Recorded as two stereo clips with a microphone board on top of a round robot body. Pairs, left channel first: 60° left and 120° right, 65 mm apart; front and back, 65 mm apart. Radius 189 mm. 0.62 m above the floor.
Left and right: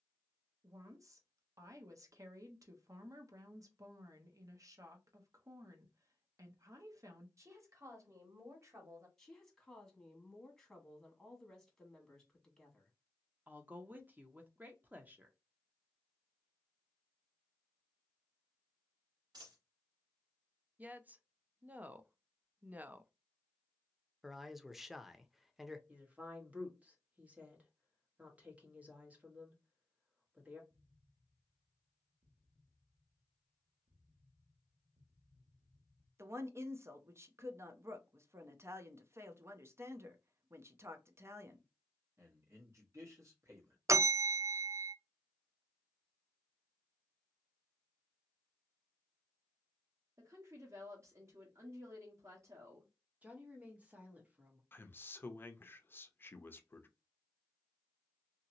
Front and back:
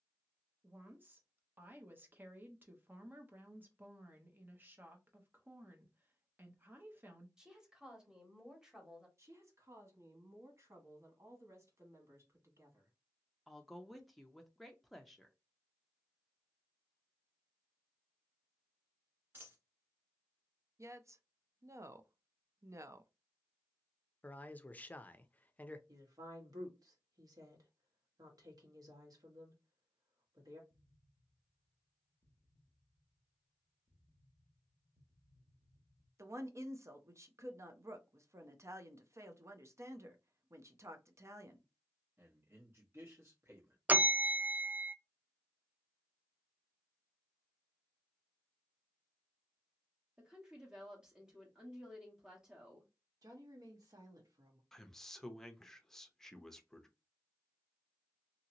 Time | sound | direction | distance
0.6 | a woman speaking | 125° right | 0.9 m
7.4 | a woman speaking | 100° right | 1.5 m
9.2 | a woman speaking | 145° left | 1.8 m
13.5 | a woman speaking | 90° right | 0.8 m
19.3 | a dropped coin | 125° right | 1.3 m
20.8 | a woman speaking | 175° right | 0.7 m
24.2 | a man speaking | 35° right | 0.7 m
25.9 | a woman speaking | 175° left | 1.6 m
30.7 | an explosion | 120° right | 1.0 m
36.2 | a woman speaking | 155° right | 0.9 m
42.2 | a man speaking | 140° right | 1.4 m
43.9 | a bell | 120° right | 0.5 m
50.2 | a woman speaking | 110° right | 1.2 m
53.2 | a woman speaking | 175° left | 1.2 m
54.7 | a man speaking | 80° left | 0.9 m